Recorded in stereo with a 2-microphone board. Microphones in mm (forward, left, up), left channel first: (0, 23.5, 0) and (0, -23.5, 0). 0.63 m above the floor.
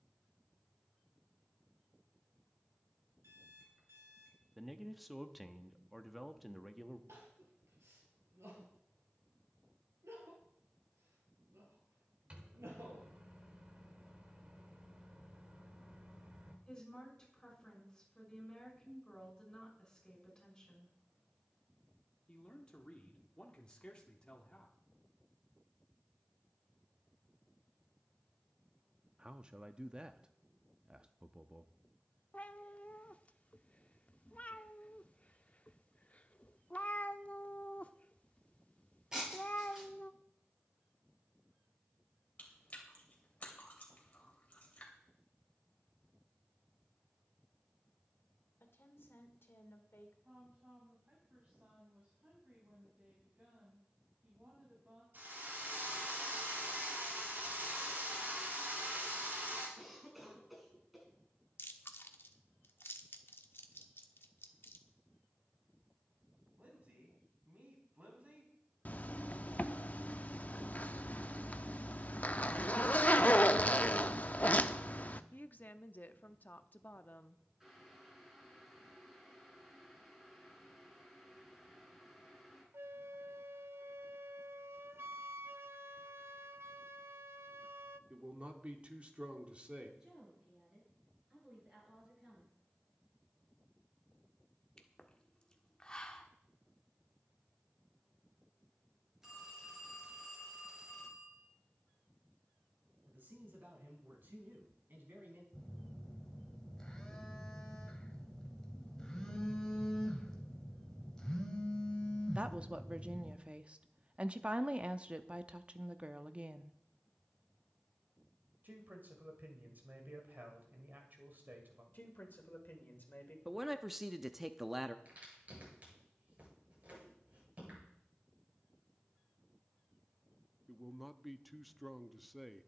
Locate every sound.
3.2 s an alarm clock: 80° right, 5 m
4.6 s a man speaking: 5° right (ahead or behind), 0.8 m
7.1 s crying: 80° right, 5 m
12.3 s a microwave: 25° right (ahead or behind), 2 m
16.7 s a woman speaking: 10° left (ahead or behind), 7 m
22.3 s a man speaking: 20° left (ahead or behind), 1.6 m
29.2 s a man speaking: 25° right (ahead or behind), 0.6 m
32.3 s a cat meowing: 30° left (ahead or behind), 0.6 m
39.1 s breaking glass: 15° right (ahead or behind), 6 m
42.4 s chewing: 30° left (ahead or behind), 3 m
48.6 s a woman speaking: 60° left (ahead or behind), 2.5 m
50.2 s a woman speaking: 30° right (ahead or behind), 4 m
55.1 s a drill: 45° right (ahead or behind), 7 m
59.8 s a cough: centre (ahead or behind), 5 m
61.6 s chewing: 55° left (ahead or behind), 1.2 m
66.6 s a man speaking: 35° right (ahead or behind), 5.5 m
68.8 s a zipper: 35° left (ahead or behind), 0.6 m
75.3 s a woman speaking: 40° left (ahead or behind), 0.7 m
77.6 s boiling: 5° right (ahead or behind), 4.5 m
82.7 s a flute: 65° right (ahead or behind), 0.6 m
88.1 s a man speaking: 30° right (ahead or behind), 1.7 m
90.0 s a woman speaking: 15° right (ahead or behind), 8.5 m
94.8 s a pop: 20° left (ahead or behind), 1.4 m
99.2 s a phone ringing: 10° right (ahead or behind), 6 m
103.1 s a man speaking: 50° right (ahead or behind), 4.5 m
105.5 s a phone buzzing: 10° left (ahead or behind), 2.5 m
112.3 s a woman speaking: 30° right (ahead or behind), 0.7 m
118.6 s a man speaking: 45° right (ahead or behind), 2.5 m
121.9 s a man speaking: 40° left (ahead or behind), 2.5 m
123.5 s a man speaking: 10° right (ahead or behind), 0.5 m
125.0 s a crack: 35° right (ahead or behind), 8.5 m
130.7 s a man speaking: 5° right (ahead or behind), 0.6 m